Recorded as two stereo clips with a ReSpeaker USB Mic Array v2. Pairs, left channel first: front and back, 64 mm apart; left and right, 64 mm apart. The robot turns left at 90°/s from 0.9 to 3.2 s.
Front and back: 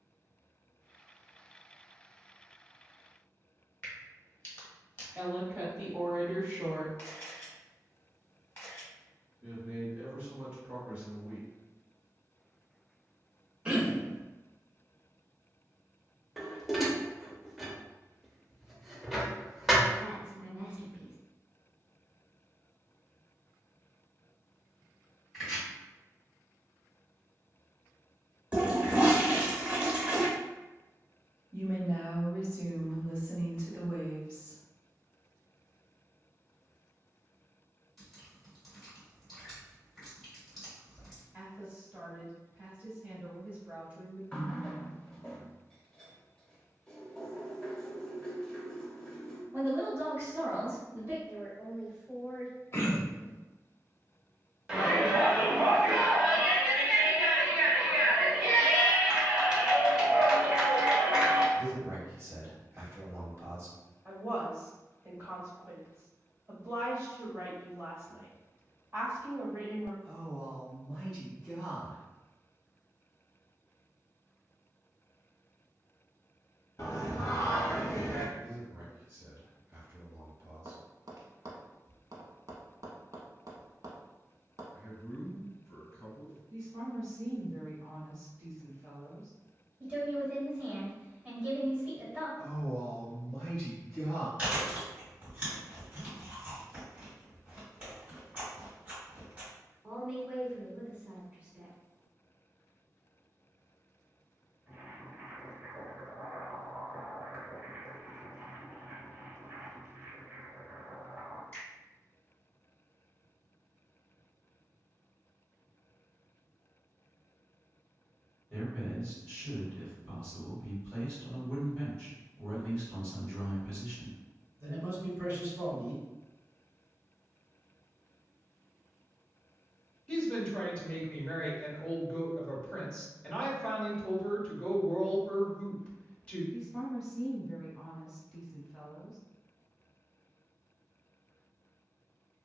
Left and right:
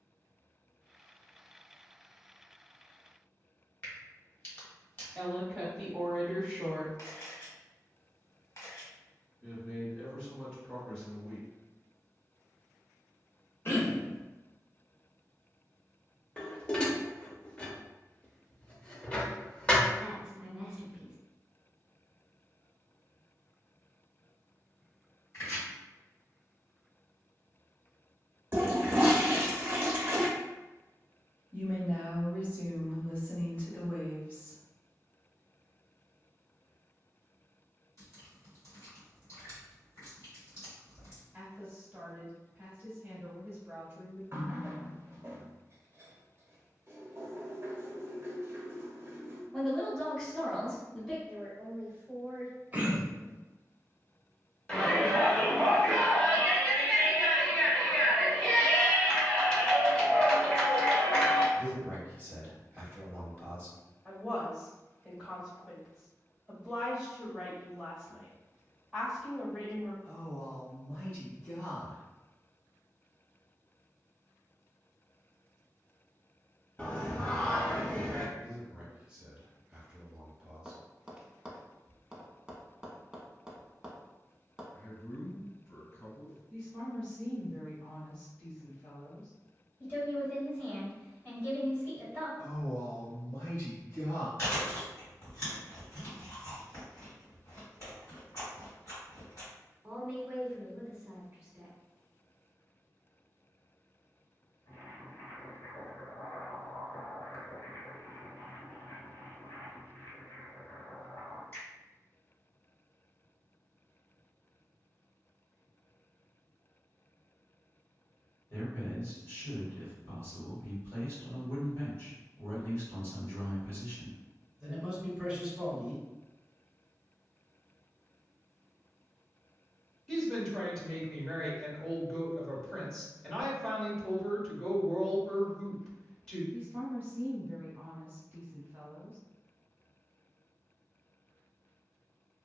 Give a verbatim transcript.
Ella cut the orator short. We have made ever so much progress in a week. That is my masterpiece. You may now resume listening to the waves. Atlas started, passed his hand over his brow to remove the makeup. When the little dog snarled, the big... There were only four... You were right, he said, after a long pause. I was, in consequence, obliged to write you last night, asking a written... Re- oh, almighty God. Isn't right, he said, after a long pause. I have room for a couple of... These farmers seem very honest, decent fellows. He took me within his hand, and giving his feet a thump... Oh, almighty God! All made way for me with a sigh of respect. Their beds should, if possible, be placed on a wooden bench, or at least on some dry position. Then it must be precious foggy. She's been trying to make me marry an old goat of a prince, and I finally told her to go whirl her hoop. To These farmers seem very honest, decent fellows.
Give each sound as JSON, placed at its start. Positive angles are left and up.
{"t": 3.8, "sound": "a crack", "azimuth_deg": 50, "distance_m": 1.1}
{"t": 5.2, "sound": "a woman speaking", "azimuth_deg": 175, "distance_m": 1.2}
{"t": 7.0, "sound": "a camera shutter", "azimuth_deg": 55, "distance_m": 1.1}
{"t": 9.4, "sound": "a man speaking", "azimuth_deg": 150, "distance_m": 1.5}
{"t": 13.7, "sound": "throat clearing", "azimuth_deg": 115, "distance_m": 0.6}
{"t": 16.4, "sound": "dishes clattering", "azimuth_deg": 100, "distance_m": 0.5}
{"t": 20.0, "sound": "a woman speaking", "azimuth_deg": -150, "distance_m": 1.0}
{"t": 25.3, "sound": "chopping", "azimuth_deg": 90, "distance_m": 1.6}
{"t": 28.5, "sound": "a toilet flushing", "azimuth_deg": -115, "distance_m": 0.7}
{"t": 31.5, "sound": "a woman speaking", "azimuth_deg": 130, "distance_m": 1.2}
{"t": 38.0, "sound": "dripping", "azimuth_deg": 90, "distance_m": 1.7}
{"t": 41.3, "sound": "a woman speaking", "azimuth_deg": -140, "distance_m": 1.1}
{"t": 44.3, "sound": "a running tap", "azimuth_deg": -75, "distance_m": 0.7}
{"t": 49.5, "sound": "a woman speaking", "azimuth_deg": 165, "distance_m": 1.1}
{"t": 51.3, "sound": "a woman speaking", "azimuth_deg": -75, "distance_m": 1.0}
{"t": 52.7, "sound": "throat clearing", "azimuth_deg": -30, "distance_m": 0.5}
{"t": 54.7, "sound": "a shout", "azimuth_deg": 125, "distance_m": 0.9}
{"t": 61.5, "sound": "a man speaking", "azimuth_deg": 145, "distance_m": 1.4}
{"t": 64.0, "sound": "a woman speaking", "azimuth_deg": 180, "distance_m": 1.5}
{"t": 70.0, "sound": "a man speaking", "azimuth_deg": 85, "distance_m": 1.1}
{"t": 76.8, "sound": "singing", "azimuth_deg": 25, "distance_m": 0.6}
{"t": 78.4, "sound": "a man speaking", "azimuth_deg": -165, "distance_m": 1.8}
{"t": 80.7, "sound": "tapping", "azimuth_deg": -165, "distance_m": 0.6}
{"t": 84.7, "sound": "a man speaking", "azimuth_deg": 65, "distance_m": 1.8}
{"t": 86.5, "sound": "a woman speaking", "azimuth_deg": 155, "distance_m": 1.3}
{"t": 89.8, "sound": "a woman speaking", "azimuth_deg": 125, "distance_m": 1.8}
{"t": 92.4, "sound": "a man speaking", "azimuth_deg": 70, "distance_m": 1.3}
{"t": 94.4, "sound": "chewing", "azimuth_deg": 120, "distance_m": 1.8}
{"t": 99.8, "sound": "a woman speaking", "azimuth_deg": -145, "distance_m": 0.8}
{"t": 104.7, "sound": "boiling", "azimuth_deg": 110, "distance_m": 1.6}
{"t": 111.5, "sound": "a finger snap", "azimuth_deg": 50, "distance_m": 1.8}
{"t": 118.5, "sound": "a man speaking", "azimuth_deg": 70, "distance_m": 1.8}
{"t": 124.6, "sound": "a man speaking", "azimuth_deg": -170, "distance_m": 1.8}
{"t": 130.1, "sound": "a woman speaking", "azimuth_deg": 30, "distance_m": 0.9}
{"t": 136.5, "sound": "a woman speaking", "azimuth_deg": -90, "distance_m": 1.0}